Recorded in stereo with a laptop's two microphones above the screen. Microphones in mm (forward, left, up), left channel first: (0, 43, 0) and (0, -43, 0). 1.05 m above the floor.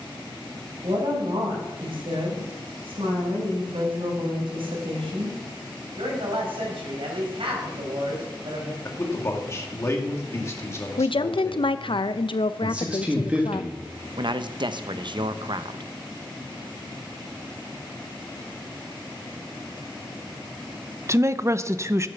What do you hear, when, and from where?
0.8 s a woman speaking: 85° right, 5.5 m
6.0 s a man speaking: 85° right, 5 m
8.8 s a man speaking: 30° left (ahead or behind), 1.6 m
11.0 s a woman speaking: 70° left (ahead or behind), 0.6 m
12.6 s a man speaking: 15° right (ahead or behind), 1.7 m
14.2 s a man speaking: 60° right (ahead or behind), 0.6 m
21.1 s a woman speaking: 35° right (ahead or behind), 0.6 m